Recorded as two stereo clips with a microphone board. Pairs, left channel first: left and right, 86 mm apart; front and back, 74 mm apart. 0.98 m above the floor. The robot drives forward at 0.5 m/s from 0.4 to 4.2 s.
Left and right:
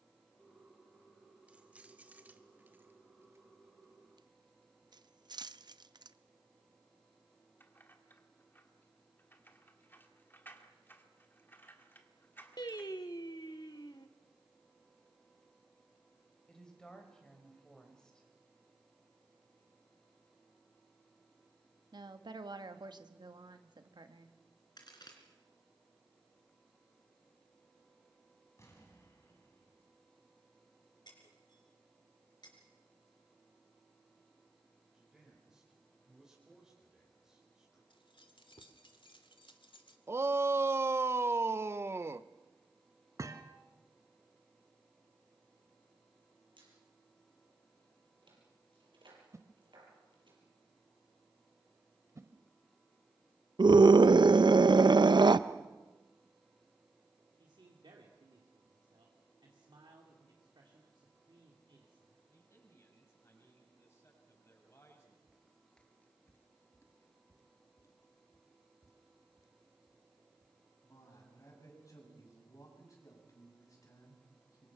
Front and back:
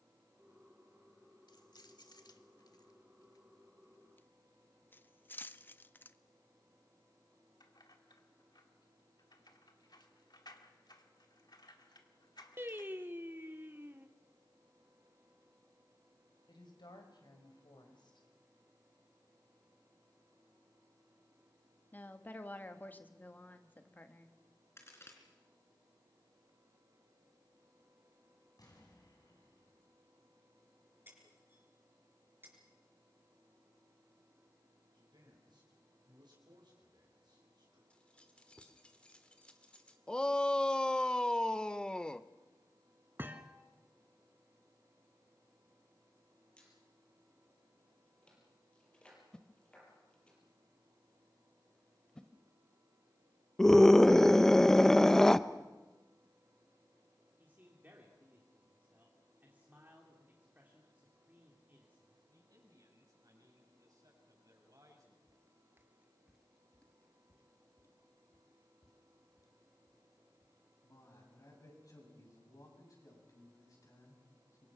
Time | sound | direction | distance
1.5 | keys jangling | 15° right | 1.7 m
7.6 | keys jangling | 25° left | 1.8 m
12.6 | singing | 125° left | 1.2 m
16.5 | a woman speaking | 5° left | 4.5 m
21.9 | a woman speaking | 65° right | 1.4 m
24.8 | a crack | 55° left | 3.5 m
28.6 | an explosion | 30° left | 5 m
31.1 | breaking glass | 120° left | 5 m
34.9 | a man speaking | 175° right | 4.5 m
37.9 | keys jangling | 75° left | 1.7 m
40.1 | a shout | 70° right | 0.7 m
43.2 | a thud | 125° right | 1.3 m
46.6 | a squeak | 75° right | 6.5 m
49.3 | a whoosh | 70° right | 0.9 m
53.6 | a scream | 80° right | 0.6 m
57.4 | a man speaking | 115° right | 2.5 m
62.3 | a man speaking | 150° left | 6.5 m
65.3 | footsteps | straight behind | 1.3 m
70.8 | a man speaking | 40° left | 7 m